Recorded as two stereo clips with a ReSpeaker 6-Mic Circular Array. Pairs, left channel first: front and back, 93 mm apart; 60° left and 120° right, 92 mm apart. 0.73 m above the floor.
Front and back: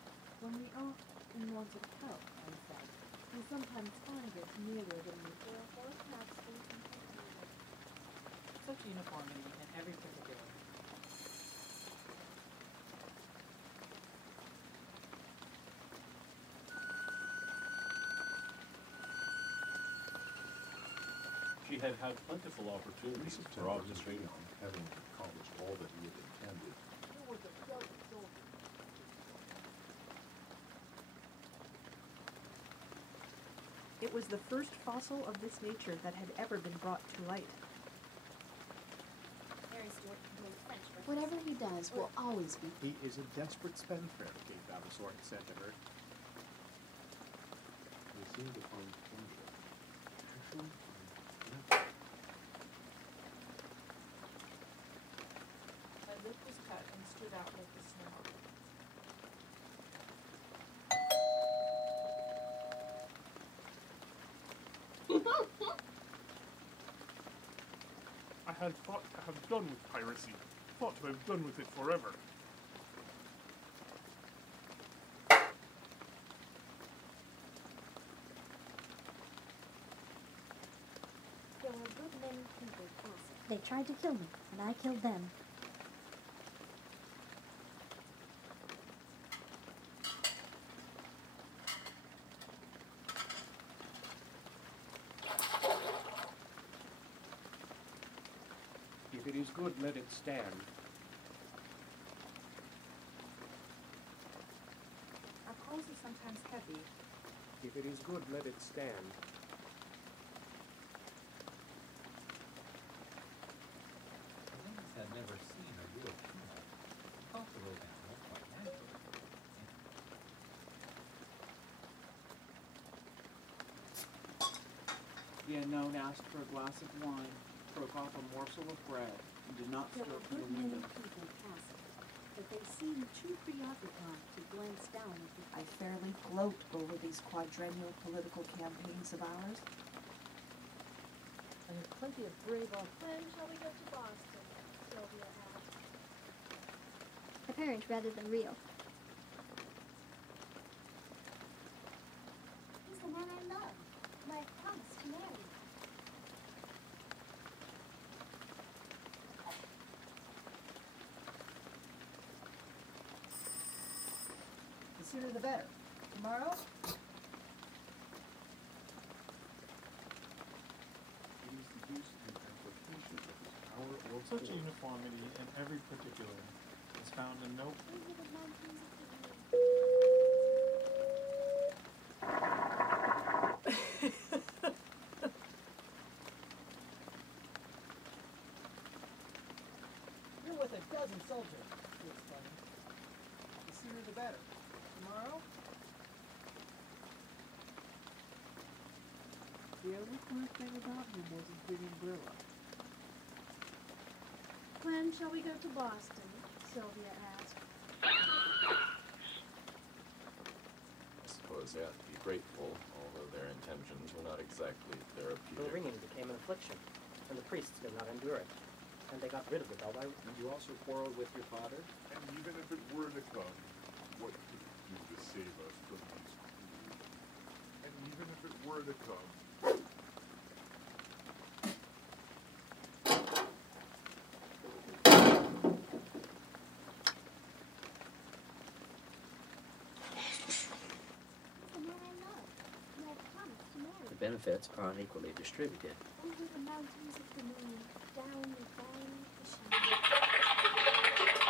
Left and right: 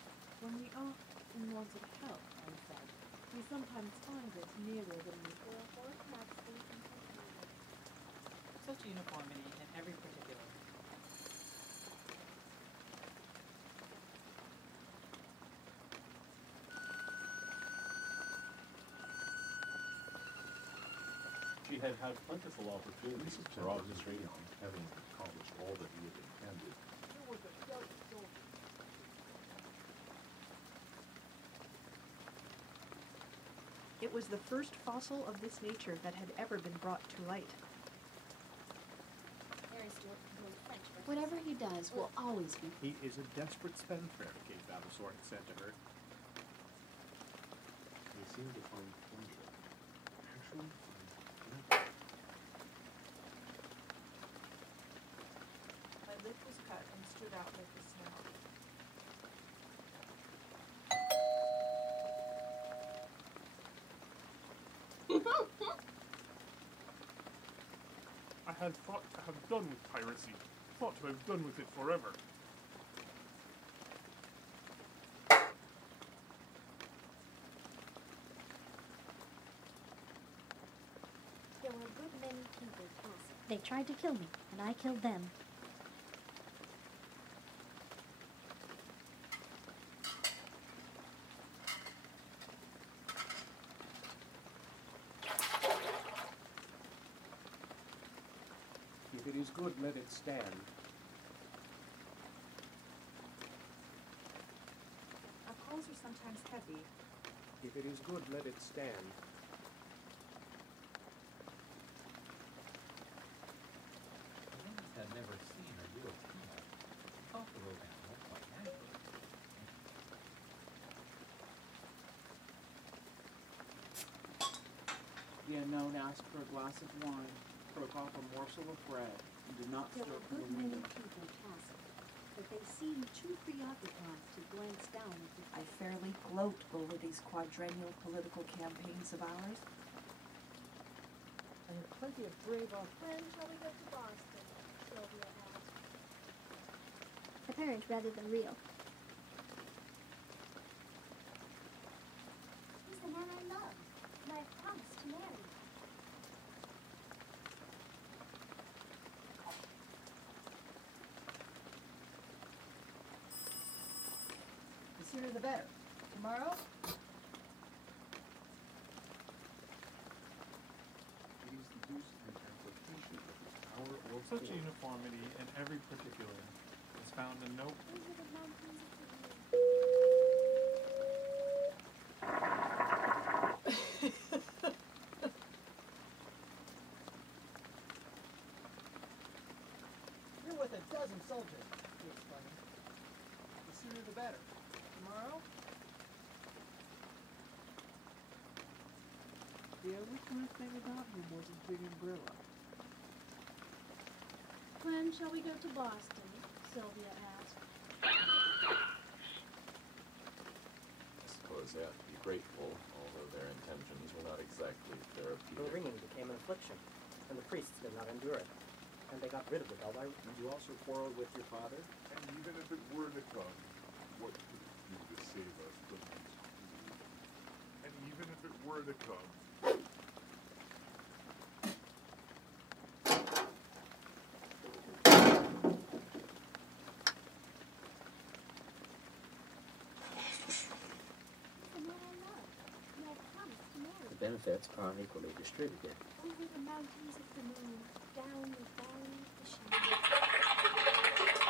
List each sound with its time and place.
0.4 s a woman speaking: 35° right, 0.8 m
5.4 s a woman speaking: 65° right, 1.8 m
8.6 s a man speaking: 20° right, 0.8 m
11.0 s a bell: 130° right, 1.1 m
16.7 s a violin: 150° right, 1.3 m
21.6 s a man speaking: 130° right, 1.3 m
23.2 s a man speaking: 55° right, 1.3 m
27.1 s a man speaking: 25° right, 1.1 m
34.0 s a woman speaking: 10° right, 0.6 m
39.7 s a woman speaking: 120° right, 1.1 m
41.1 s a woman speaking: 45° right, 0.9 m
42.8 s a man speaking: 175° right, 0.6 m
48.1 s a man speaking: 30° right, 1.3 m
51.7 s a clap: 125° left, 0.6 m
56.0 s a woman speaking: 55° right, 2 m
60.9 s a doorbell: 55° right, 2 m
65.1 s a giggle: 30° right, 1.3 m
68.5 s a man speaking: 60° right, 0.5 m
75.3 s a clap: 110° left, 0.8 m
81.6 s a woman speaking: 25° right, 1.0 m
83.5 s a woman speaking: 160° left, 0.5 m
89.3 s dishes clattering: 60° right, 2 m
95.2 s a splash: 25° right, 0.9 m
99.1 s a man speaking: 70° left, 0.7 m
105.5 s a woman speaking: 145° left, 0.9 m
107.6 s a man speaking: 35° left, 0.6 m
114.5 s a man speaking: 55° right, 2 m
118.7 s a cowbell: 30° right, 1.1 m
123.9 s a hiss: 35° right, 0.8 m
125.5 s a woman speaking: 75° right, 1.1 m
129.9 s a woman speaking: 175° left, 0.7 m
135.5 s a woman speaking: 10° left, 1.0 m
141.7 s a man speaking: 155° right, 0.8 m
143.0 s a woman speaking: 65° right, 2 m
147.5 s a woman speaking: 75° right, 0.5 m
152.9 s a woman speaking: 60° right, 2 m
159.3 s a crack: 150° right, 1.2 m
163.3 s a phone ringing: 90° right, 1.1 m
165.0 s a woman speaking: 170° left, 1.2 m
166.5 s writing: 45° right, 1.6 m
171.4 s a man speaking: 160° right, 1.0 m
174.2 s a man speaking: 175° left, 0.9 m
177.9 s a woman speaking: 50° right, 1.9 m
179.5 s an alarm: 35° right, 1.6 m
182.2 s boiling: 50° right, 1.2 m
183.7 s a giggle: 55° left, 0.6 m
190.4 s a man speaking: 20° right, 1.2 m
193.7 s a woman speaking: 45° right, 0.7 m
199.8 s a woman speaking: 125° left, 0.5 m
204.8 s a woman speaking: 135° right, 0.7 m
207.9 s a scream: 60° right, 1.6 m
211.2 s a man speaking: 90° right, 1.5 m
215.6 s a man speaking: 110° left, 0.7 m
220.2 s a man speaking: 170° right, 1.3 m
222.1 s a man speaking: 95° right, 1.3 m
227.8 s a man speaking: 5° right, 0.7 m
229.6 s a whoosh: 10° right, 0.8 m
231.6 s a snare drum: 60° right, 2 m
233.1 s a door slam: 165° right, 0.9 m
240.0 s a sneeze: 80° right, 1.1 m
241.6 s a woman speaking: 75° right, 0.7 m
244.1 s a man speaking: 95° right, 0.9 m
246.2 s a woman speaking: 15° right, 0.8 m
249.7 s typing on a keyboard: 70° right, 0.6 m